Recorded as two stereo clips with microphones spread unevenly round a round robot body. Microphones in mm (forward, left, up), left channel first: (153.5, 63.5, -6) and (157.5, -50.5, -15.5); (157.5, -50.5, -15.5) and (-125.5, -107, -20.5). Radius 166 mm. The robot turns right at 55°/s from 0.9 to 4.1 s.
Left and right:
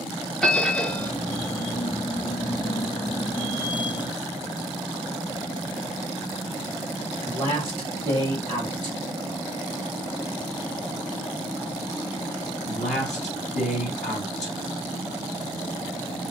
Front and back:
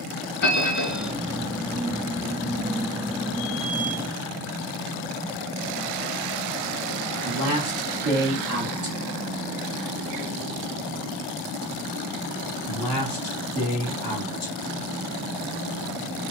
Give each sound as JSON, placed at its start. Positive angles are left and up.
{"t": 0.4, "sound": "a bell", "azimuth_deg": 15, "distance_m": 0.9}
{"t": 7.2, "sound": "a man speaking", "azimuth_deg": -135, "distance_m": 1.3}
{"t": 12.7, "sound": "a man speaking", "azimuth_deg": 100, "distance_m": 0.9}